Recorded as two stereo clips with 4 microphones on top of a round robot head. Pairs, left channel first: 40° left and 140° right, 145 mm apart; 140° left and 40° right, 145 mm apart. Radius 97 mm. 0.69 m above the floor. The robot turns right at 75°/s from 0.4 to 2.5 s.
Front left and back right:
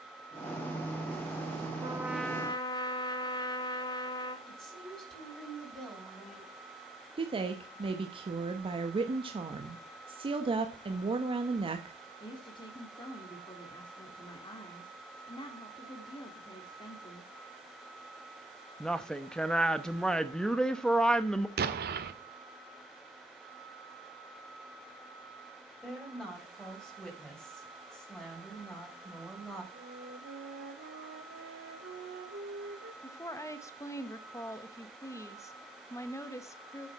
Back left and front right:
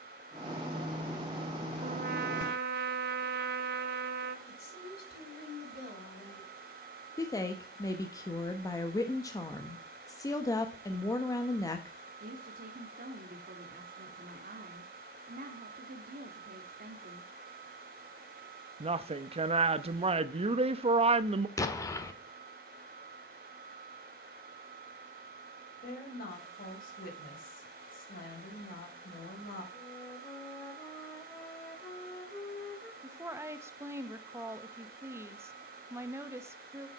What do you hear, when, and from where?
1.8 s a trumpet: 80° right, 1.2 m; by 4.4 s 30° right, 1.2 m
4.5 s a woman speaking: 125° left, 6 m
7.2 s a woman speaking: 165° right, 1.2 m
12.2 s a woman speaking: 20° right, 1.6 m
18.8 s a woman speaking: 45° right, 0.7 m
21.6 s an explosion: 150° right, 1.4 m
25.8 s a woman speaking: 125° left, 5 m
29.7 s a flute: 135° right, 1.8 m
33.0 s a woman speaking: 5° left, 1.0 m